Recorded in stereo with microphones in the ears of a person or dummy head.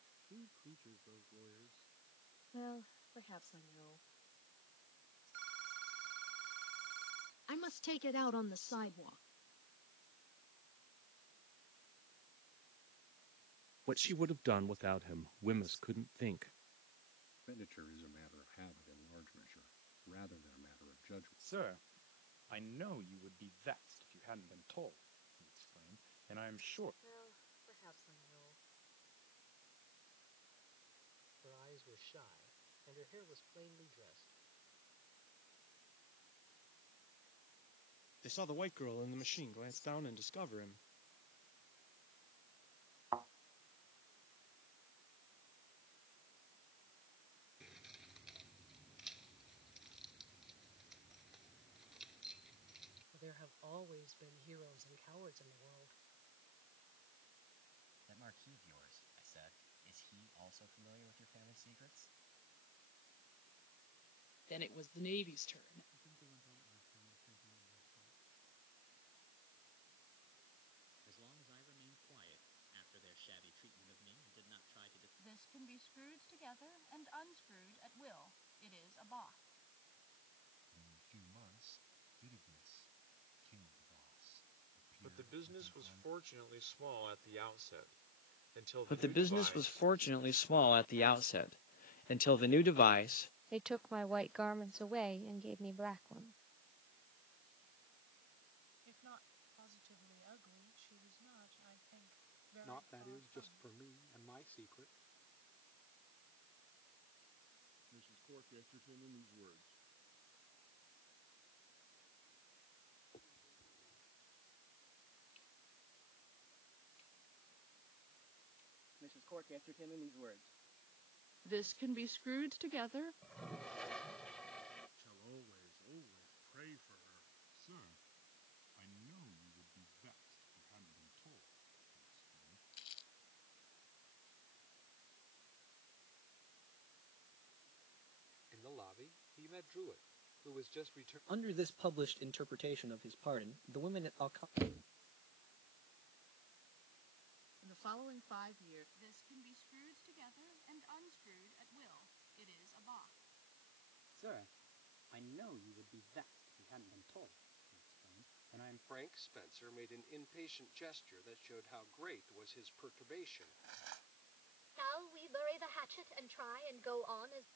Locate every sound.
0.2 s a man speaking: 30° right (ahead or behind)
2.5 s a woman speaking: 25° left (ahead or behind)
5.3 s a phone ringing: 75° right (ahead or behind)
7.5 s a woman speaking: 80° left
13.9 s a man speaking: 50° right (ahead or behind)
17.5 s a man speaking: 50° left (ahead or behind)
21.4 s a man speaking: 45° right (ahead or behind)
27.0 s a woman speaking: 15° left (ahead or behind)
31.4 s a man speaking: 25° right (ahead or behind)
38.2 s a man speaking: 40° left (ahead or behind)
43.1 s a thud: 20° right (ahead or behind)
47.6 s keys jangling: 5° right (ahead or behind)
53.1 s a woman speaking: 45° right (ahead or behind)
58.1 s a man speaking: 45° right (ahead or behind)
64.5 s a woman speaking: 45° left (ahead or behind)
65.9 s a man speaking: 15° right (ahead or behind)
71.0 s a man speaking: 25° right (ahead or behind)
75.2 s a woman speaking: 5° left (ahead or behind)
80.7 s a man speaking: 35° right (ahead or behind)
85.0 s a man speaking: 60° right (ahead or behind)
88.9 s a man speaking: 40° left (ahead or behind)
93.5 s a woman speaking: 5° right (ahead or behind)
98.8 s a woman speaking: 65° right (ahead or behind)
102.6 s a man speaking: 5° left (ahead or behind)
107.9 s a man speaking: 40° right (ahead or behind)
113.1 s a finger snap: 30° left (ahead or behind)
119.0 s a man speaking: 10° right (ahead or behind)
121.5 s a woman speaking: 10° right (ahead or behind)
123.2 s a toilet flushing: 5° left (ahead or behind)
125.0 s a man speaking: 55° right (ahead or behind)
127.5 s a man speaking: 60° right (ahead or behind)
132.7 s crumpling: 35° left (ahead or behind)
138.5 s a man speaking: 10° right (ahead or behind)
141.3 s a man speaking: 35° right (ahead or behind)
144.6 s a thud: 15° right (ahead or behind)
147.6 s a woman speaking: 80° right
148.9 s a woman speaking: 50° right (ahead or behind)
154.2 s a man speaking: 60° right (ahead or behind)
158.9 s a man speaking: centre (ahead or behind)
163.4 s cutlery clinking: 75° right (ahead or behind)
164.8 s a woman speaking: 10° right (ahead or behind)